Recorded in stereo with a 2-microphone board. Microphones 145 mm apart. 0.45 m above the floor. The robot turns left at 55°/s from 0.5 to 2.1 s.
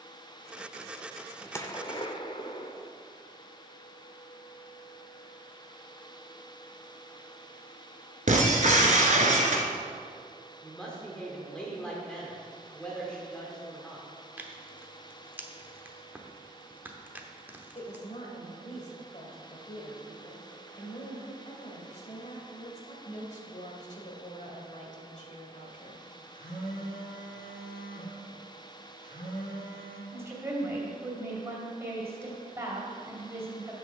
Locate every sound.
1.5 s a gunshot: 155° left, 0.6 m; by 2.9 s 125° left, 0.6 m
8.3 s breaking glass: 60° right (ahead or behind), 1.3 m
10.6 s a woman speaking: 5° left (ahead or behind), 1.3 m
14.4 s tearing paper: 15° right (ahead or behind), 0.9 m
17.8 s a woman speaking: 50° left (ahead or behind), 2 m
23.1 s a woman speaking: 55° left (ahead or behind), 1.6 m
26.4 s a phone buzzing: 80° left, 1.8 m
30.1 s a woman speaking: 20° right (ahead or behind), 2.5 m